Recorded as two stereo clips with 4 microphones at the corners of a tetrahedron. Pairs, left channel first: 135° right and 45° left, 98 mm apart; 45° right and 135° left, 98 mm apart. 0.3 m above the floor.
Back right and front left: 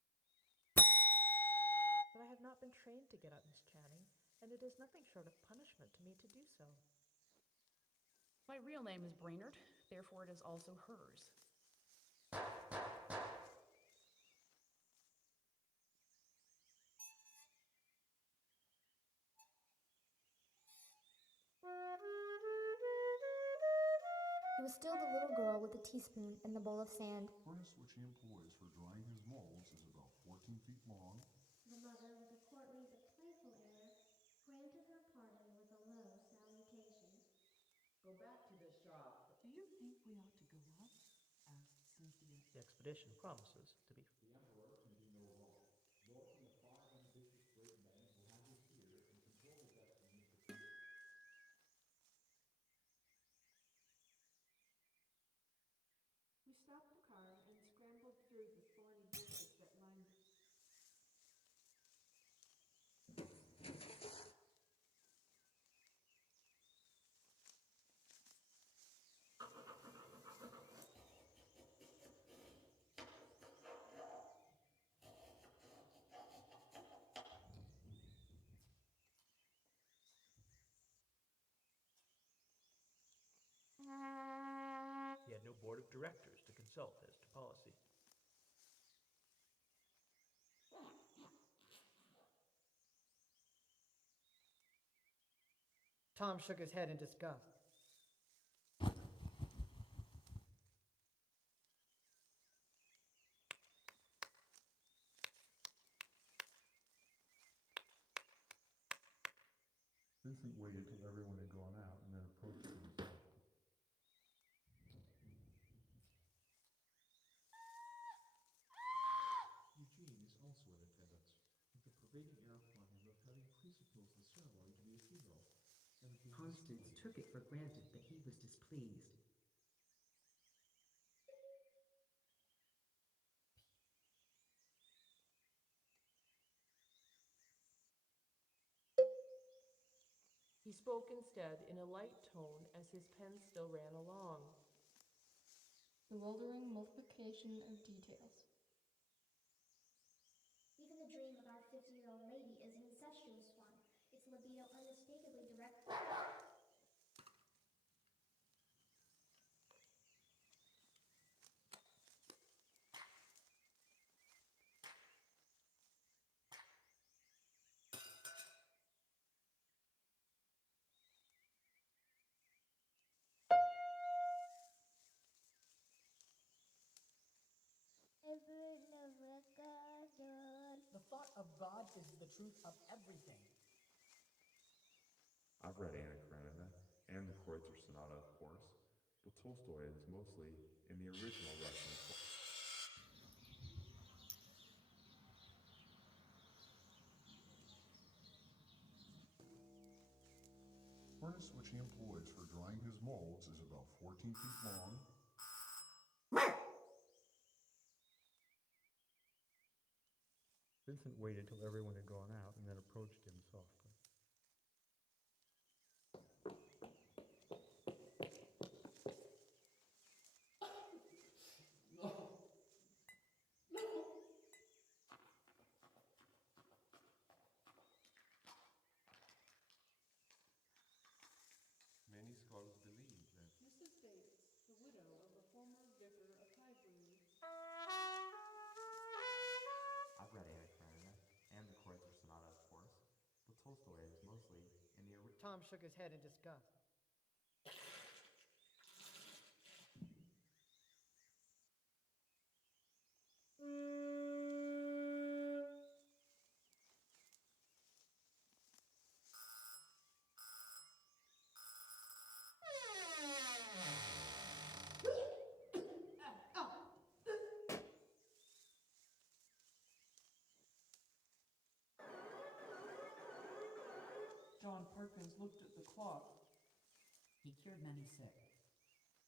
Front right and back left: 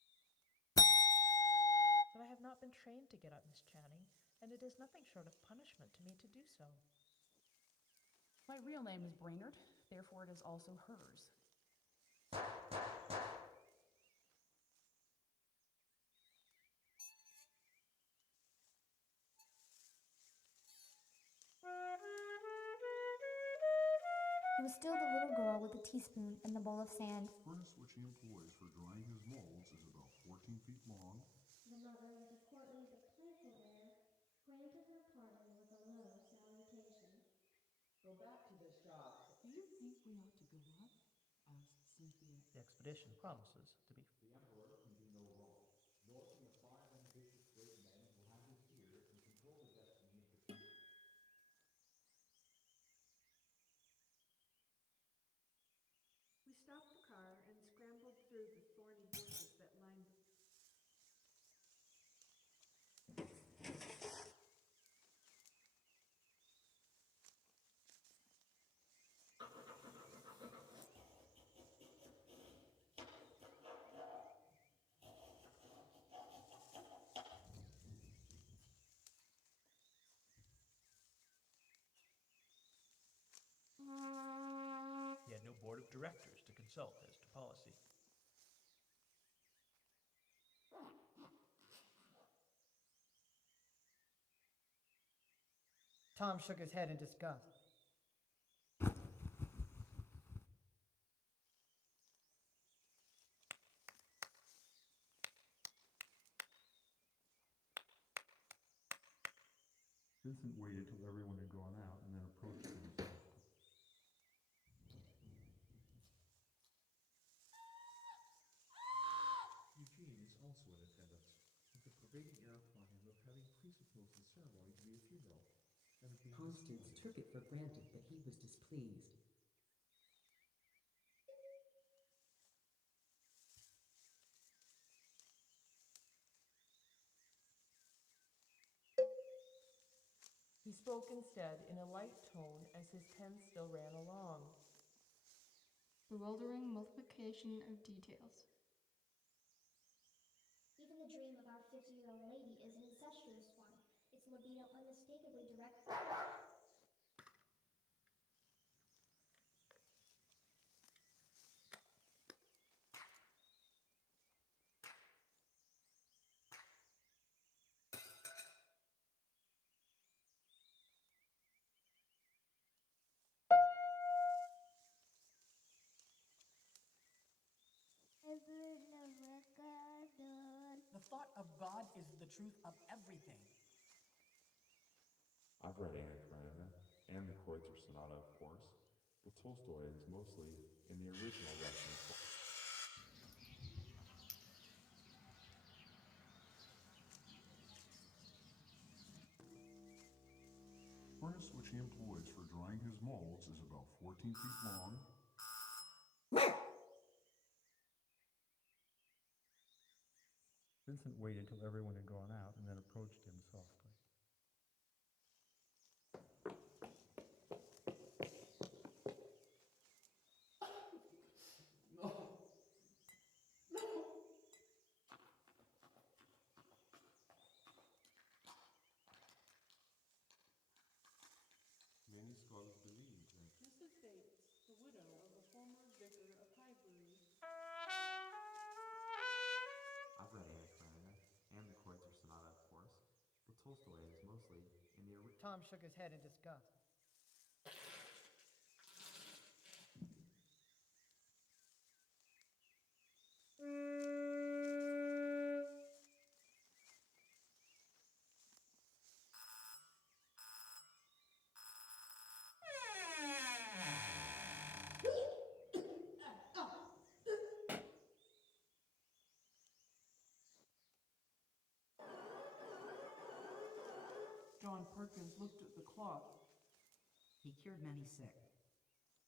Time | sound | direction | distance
0.8 | a bell | 70° right | 0.6 m
2.1 | a woman speaking | 45° left | 0.9 m
8.5 | a woman speaking | 40° right | 1.2 m
12.3 | a gunshot | 120° left | 4.5 m
17.0 | a squeak | 155° left | 1.0 m
21.6 | a flute | 20° left | 0.7 m
24.6 | a woman speaking | 5° left | 1.3 m
27.4 | a man speaking | 85° left | 1.9 m
31.6 | a woman speaking | 130° left | 4.5 m
38.0 | a woman speaking | 135° left | 5.5 m
39.4 | a woman speaking | 55° right | 3 m
42.5 | a man speaking | 105° left | 1.0 m
44.2 | a man speaking | 85° left | 8 m
50.5 | a guitar | 130° left | 2 m
56.5 | a woman speaking | 40° left | 4 m
59.1 | a clunk | 95° left | 0.6 m
63.1 | crushing | 135° right | 1.0 m
69.4 | breathing | 95° left | 4 m
71.0 | chopping | 135° left | 6 m
77.3 | chewing | 175° right | 9.5 m
83.8 | a trumpet | 125° left | 1.0 m
85.3 | a man speaking | 135° right | 1.0 m
90.7 | a zipper | 165° right | 3.5 m
96.2 | a man speaking | 95° left | 1.0 m
98.8 | a bird | 110° right | 1.1 m
103.5 | a clap | 115° left | 0.7 m
110.2 | a man speaking | 15° left | 2 m
112.4 | a drawer | 85° left | 1.1 m
114.7 | chewing | 165° left | 8.5 m
117.5 | a scream | 125° left | 3 m
119.8 | a man speaking | 75° left | 4 m
126.3 | a woman speaking | 150° left | 4 m
131.3 | a cowbell | 165° left | 6 m
133.6 | whispering | 170° right | 1.6 m
139.0 | a cowbell | 85° left | 0.5 m
140.7 | a woman speaking | 35° right | 1.1 m
146.1 | a woman speaking | 45° left | 2 m
150.8 | a woman speaking | 155° left | 8.5 m
155.9 | a dog barking | 85° left | 5 m
157.2 | a camera shutter | 55° left | 0.9 m
162.9 | a crack | 10° left | 3 m
167.9 | dishes clattering | 10° left | 3 m
173.5 | a piano | 45° right | 0.7 m
178.2 | singing | 95° right | 0.9 m
180.9 | a man speaking | 130° right | 1.5 m
185.6 | a man speaking | 65° right | 4.5 m
191.1 | cutlery clinking | 115° right | 5.5 m
193.0 | a bird | 40° left | 3.5 m
199.4 | a microwave | 60° left | 9.5 m
201.2 | a man speaking | 5° left | 1.8 m
204.3 | a doorbell | 95° right | 3 m
206.3 | a dog barking | 40° right | 0.9 m
210.9 | a man speaking | 15° right | 1.1 m
216.1 | running footsteps | 135° right | 0.7 m
220.6 | crying | 165° right | 9 m
223.1 | a clink | 155° left | 1.6 m
225.1 | running footsteps | 175° left | 7.5 m
228.0 | crushing | 145° left | 7 m
232.1 | a man speaking | 55° right | 2 m
233.6 | a woman speaking | 130° right | 6 m
237.4 | a trumpet | 120° right | 1.2 m
240.2 | a man speaking | 175° left | 2.5 m
245.4 | a man speaking | 90° right | 0.9 m
247.7 | crushing | 150° right | 6.5 m
249.9 | a thud | straight behind | 5.5 m
253.6 | a flute | 150° right | 2 m
259.3 | a doorbell | 55° left | 2 m
262.6 | a squeak | 70° left | 0.6 m
265.0 | a shout | 120° left | 4.5 m
267.7 | a pop | 170° right | 0.8 m
272.0 | an alarm | 150° left | 7.5 m
274.6 | a woman speaking | 165° right | 2.5 m
277.4 | a man speaking | 125° right | 3 m